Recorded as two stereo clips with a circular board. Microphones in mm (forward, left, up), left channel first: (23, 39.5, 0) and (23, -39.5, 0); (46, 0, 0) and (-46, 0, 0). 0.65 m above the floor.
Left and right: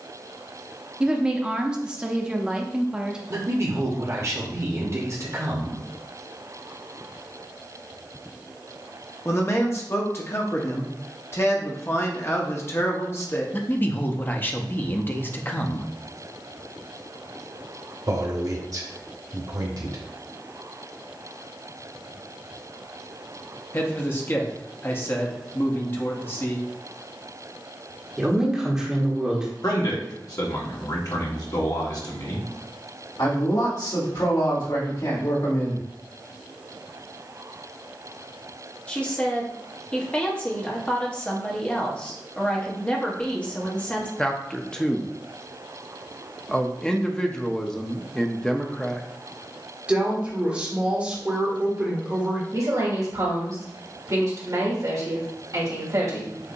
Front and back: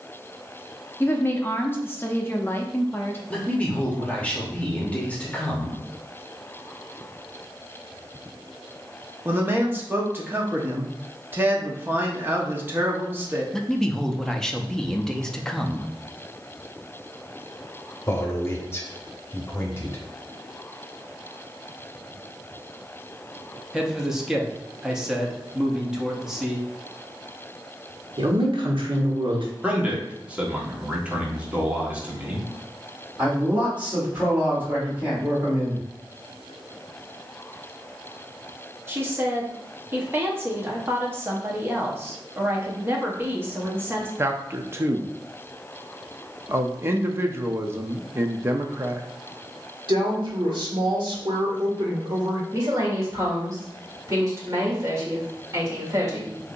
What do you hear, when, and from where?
1.0 s a woman speaking: 25° right, 0.6 m
3.3 s a man speaking: 65° right, 1.0 m
9.2 s a man speaking: 125° left, 1.0 m
13.5 s a man speaking: 75° left, 0.5 m
18.1 s a man speaking: 55° right, 1.0 m
23.7 s a man speaking: 100° left, 0.8 m
28.2 s a woman speaking: 170° right, 1.3 m
29.6 s a man speaking: 105° left, 1.2 m
33.2 s a man speaking: 110° left, 2 m
38.9 s a woman speaking: 145° left, 1.0 m
44.2 s a man speaking: 160° left, 0.5 m
49.9 s a woman speaking: 165° right, 1.6 m
52.5 s a woman speaking: 125° right, 1.8 m